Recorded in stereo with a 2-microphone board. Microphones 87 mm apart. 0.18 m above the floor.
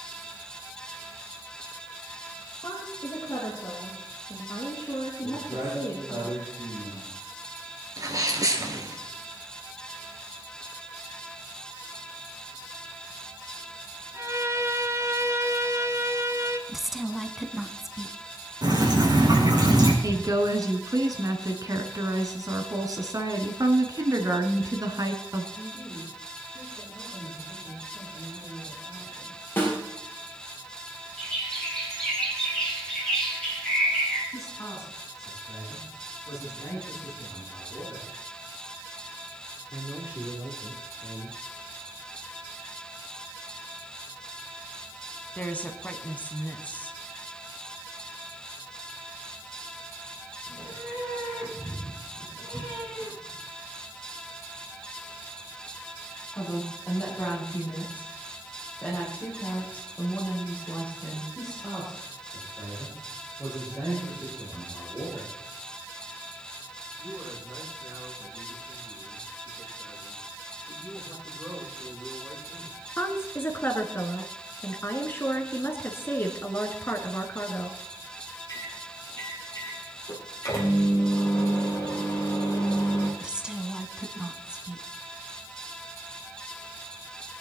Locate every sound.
2.6 s a woman speaking: 40° left (ahead or behind), 4.5 m
5.2 s a man speaking: 15° right (ahead or behind), 7.5 m
8.0 s a sneeze: 40° right (ahead or behind), 2.5 m
14.1 s a violin: 30° right (ahead or behind), 1.1 m
16.7 s a woman speaking: centre (ahead or behind), 1.2 m
18.6 s dripping: 55° right (ahead or behind), 6 m
20.0 s a woman speaking: 45° right (ahead or behind), 1.9 m
25.6 s a woman speaking: 10° right (ahead or behind), 10 m
29.6 s a snare drum: 20° left (ahead or behind), 6 m
31.2 s a bird: 10° left (ahead or behind), 4.5 m
34.3 s a man speaking: 30° left (ahead or behind), 9.5 m
39.7 s a man speaking: 30° right (ahead or behind), 3.5 m
45.4 s a woman speaking: 15° left (ahead or behind), 1.4 m
50.4 s a cat meowing: 5° right (ahead or behind), 6.5 m
56.3 s a woman speaking: 20° left (ahead or behind), 7 m
61.3 s a man speaking: centre (ahead or behind), 6.5 m
67.0 s a man speaking: 25° right (ahead or behind), 9 m
73.0 s a woman speaking: 25° left (ahead or behind), 2 m
78.5 s a microwave: 40° left (ahead or behind), 4 m
83.2 s a woman speaking: 10° right (ahead or behind), 1.5 m